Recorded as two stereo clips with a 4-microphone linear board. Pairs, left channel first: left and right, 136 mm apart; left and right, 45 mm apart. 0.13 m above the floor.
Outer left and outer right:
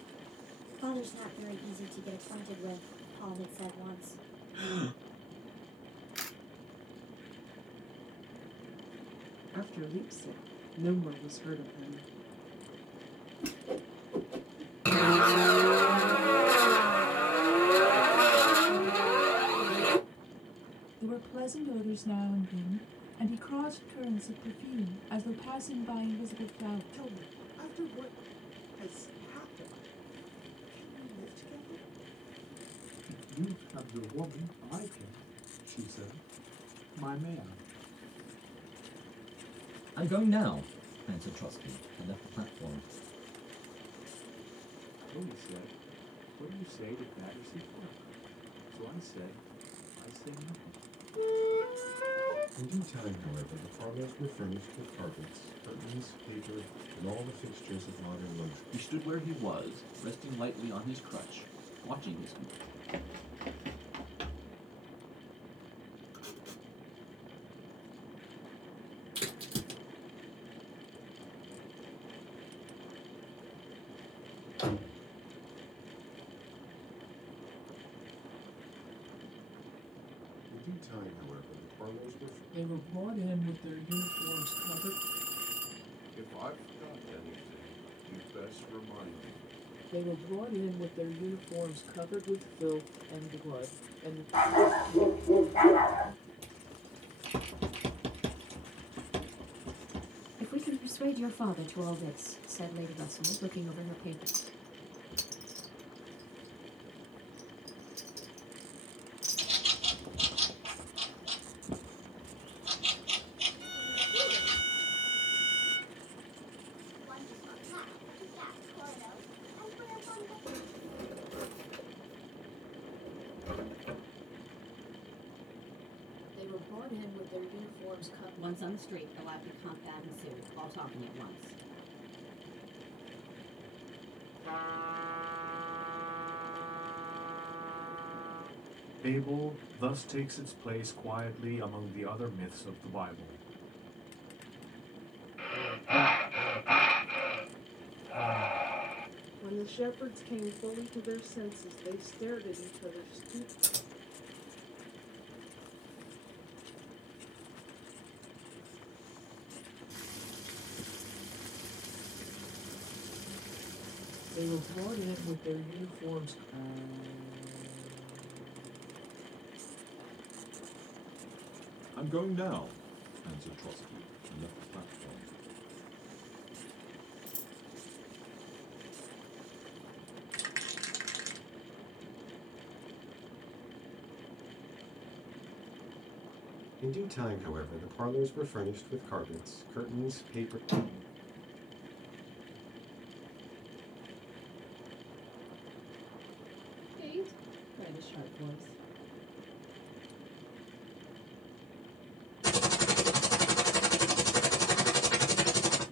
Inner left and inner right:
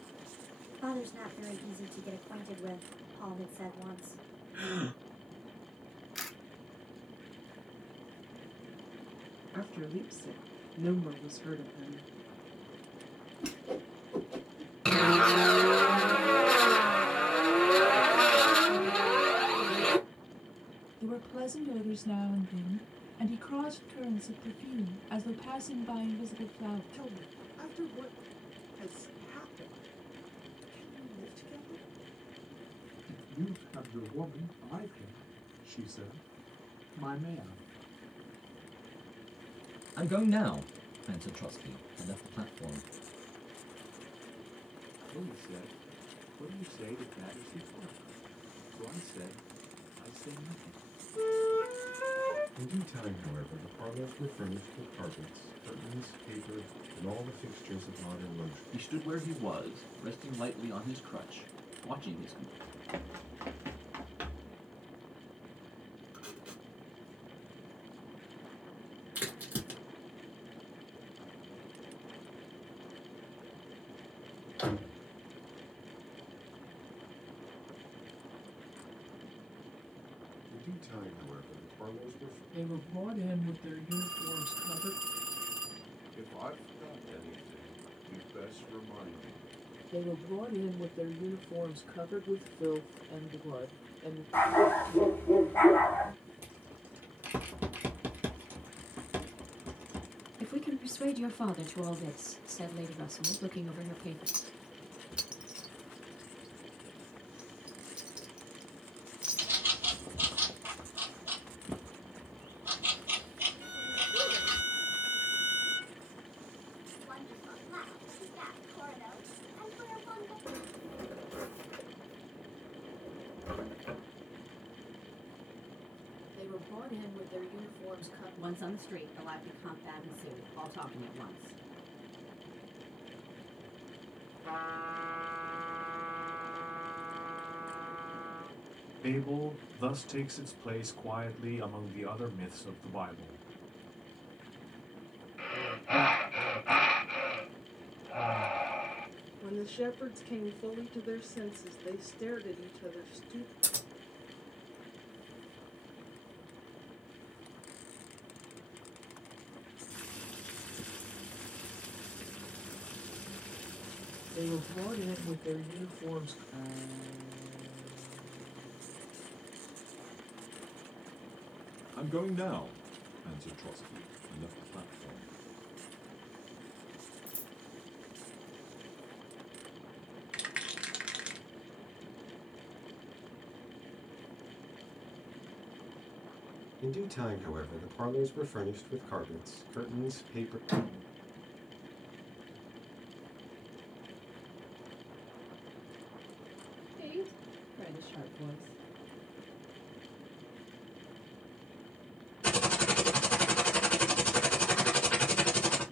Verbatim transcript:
Father's not very easy to get acquainted with, Paul had said once. After Leipzig, no more was heard of him. There were pleasant odors now and then, and he crossed currents of perfume as though passing by invisible flowers. Tell me, after what has happened, can we live together? If you have your woman, I can, she said. My man. I'm going now, answered Trotsky, and left the platform. Tony said, what do you say to that as he talked? So I said, I say nothing. In due time, however, the parlors were furnished with carpets, curtains, paper, and all the fixtures of modern luxury. He stood where he was, resting lightly on his crutch, watching his companion. They were brought in with their uniforms covered. If I've got anything, you'd best remind me. They were brought in with their uniforms covered with filth and blood, and... If we can persuade your father to all this, said Lady Russell, looking over her papers. Once on the street, go out to Comp Bad and City, all talking at once. Fable thus takes its place quietly among the other myths of the Bible. When the shepherds came fully to their senses, they stared at each other stupidly. They were brought in with their uniforms. I'm going now, answered Trotsky, and left the platform. In due time, however, the parlors were furnished with carpets, curtains, paper...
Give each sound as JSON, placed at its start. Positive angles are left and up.
{"t": 0.8, "sound": "a woman speaking", "side_deg": -45, "distance_m": 1.9}
{"t": 4.5, "sound": "a gasp", "side_deg": -40, "distance_m": 1.9}
{"t": 6.2, "sound": "a camera shutter", "side_deg": 0, "distance_m": 0.6}
{"t": 9.5, "sound": "a woman speaking", "side_deg": -25, "distance_m": 1.2}
{"t": 13.4, "sound": "a whoosh", "side_deg": -10, "distance_m": 1.4}
{"t": 14.8, "sound": "a zipper", "side_deg": 10, "distance_m": 1.6}
{"t": 21.0, "sound": "a woman speaking", "side_deg": 20, "distance_m": 1.1}
{"t": 26.9, "sound": "a woman speaking", "side_deg": 20, "distance_m": 1.6}
{"t": 33.1, "sound": "a man speaking", "side_deg": -15, "distance_m": 1.1}
{"t": 40.0, "sound": "a man speaking", "side_deg": 25, "distance_m": 1.4}
{"t": 45.1, "sound": "a man speaking", "side_deg": -25, "distance_m": 1.2}
{"t": 51.1, "sound": "a flute", "side_deg": 35, "distance_m": 1.1}
{"t": 52.6, "sound": "a man speaking", "side_deg": -40, "distance_m": 2.0}
{"t": 58.7, "sound": "a man speaking", "side_deg": -25, "distance_m": 1.5}
{"t": 62.6, "sound": "running footsteps", "side_deg": -70, "distance_m": 0.9}
{"t": 66.1, "sound": "tape being pulled", "side_deg": -25, "distance_m": 1.6}
{"t": 69.2, "sound": "a crack", "side_deg": -45, "distance_m": 1.6}
{"t": 74.6, "sound": "a door slam", "side_deg": 30, "distance_m": 1.1}
{"t": 80.5, "sound": "a man speaking", "side_deg": -20, "distance_m": 1.5}
{"t": 82.5, "sound": "a woman speaking", "side_deg": -30, "distance_m": 2.5}
{"t": 83.9, "sound": "a phone ringing", "side_deg": -10, "distance_m": 1.2}
{"t": 86.1, "sound": "a man speaking", "side_deg": 0, "distance_m": 1.4}
{"t": 89.9, "sound": "a woman speaking", "side_deg": -25, "distance_m": 1.6}
{"t": 94.3, "sound": "a dog barking", "side_deg": 50, "distance_m": 1.0}
{"t": 96.4, "sound": "a rattle", "side_deg": -45, "distance_m": 1.1}
{"t": 100.4, "sound": "a woman speaking", "side_deg": 15, "distance_m": 1.1}
{"t": 103.2, "sound": "a clink", "side_deg": -20, "distance_m": 0.8}
{"t": 109.4, "sound": "a bird", "side_deg": -50, "distance_m": 1.0}
{"t": 113.6, "sound": "a violin", "side_deg": -45, "distance_m": 1.6}
{"t": 117.0, "sound": "a woman speaking", "side_deg": -35, "distance_m": 2.0}
{"t": 120.5, "sound": "a drawer", "side_deg": -55, "distance_m": 1.3}
{"t": 126.3, "sound": "a woman speaking", "side_deg": -35, "distance_m": 1.8}
{"t": 128.4, "sound": "a woman speaking", "side_deg": -50, "distance_m": 2.0}
{"t": 134.4, "sound": "a trumpet", "side_deg": -50, "distance_m": 1.2}
{"t": 139.0, "sound": "a man speaking", "side_deg": -10, "distance_m": 1.2}
{"t": 145.4, "sound": "breathing", "side_deg": 5, "distance_m": 0.8}
{"t": 149.4, "sound": "a woman speaking", "side_deg": 10, "distance_m": 1.3}
{"t": 153.6, "sound": "scissors", "side_deg": -55, "distance_m": 1.0}
{"t": 159.9, "sound": "boiling", "side_deg": 25, "distance_m": 1.0}
{"t": 164.3, "sound": "a woman speaking", "side_deg": -30, "distance_m": 1.7}
{"t": 166.5, "sound": "a guitar", "side_deg": -30, "distance_m": 1.9}
{"t": 172.0, "sound": "a man speaking", "side_deg": -5, "distance_m": 1.1}
{"t": 177.3, "sound": "scissors", "side_deg": 35, "distance_m": 0.6}
{"t": 180.3, "sound": "a rattle", "side_deg": -25, "distance_m": 0.5}
{"t": 186.8, "sound": "a man speaking", "side_deg": -5, "distance_m": 1.1}
{"t": 190.7, "sound": "a door slam", "side_deg": -50, "distance_m": 1.9}
{"t": 197.0, "sound": "a woman speaking", "side_deg": -45, "distance_m": 2.0}
{"t": 202.4, "sound": "typing on a keyboard", "side_deg": 30, "distance_m": 1.2}